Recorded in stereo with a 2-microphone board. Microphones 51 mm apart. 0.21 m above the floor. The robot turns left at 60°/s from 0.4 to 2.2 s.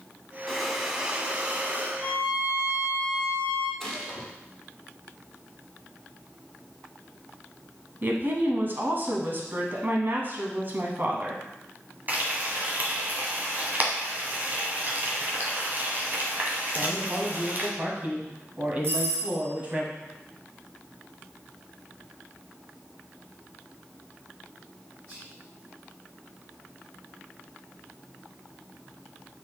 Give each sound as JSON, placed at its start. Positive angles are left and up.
{"t": 0.5, "sound": "breathing", "azimuth_deg": 15, "distance_m": 1.0}
{"t": 2.0, "sound": "a violin", "side_deg": -35, "distance_m": 3.5}
{"t": 3.8, "sound": "a gunshot", "side_deg": 5, "distance_m": 1.3}
{"t": 8.0, "sound": "a woman speaking", "side_deg": -40, "distance_m": 1.4}
{"t": 12.1, "sound": "frying", "side_deg": -35, "distance_m": 1.4}
{"t": 16.8, "sound": "a man speaking", "side_deg": -30, "distance_m": 1.1}
{"t": 18.8, "sound": "a doorbell", "side_deg": -50, "distance_m": 3.0}
{"t": 25.1, "sound": "whispering", "side_deg": -45, "distance_m": 2.5}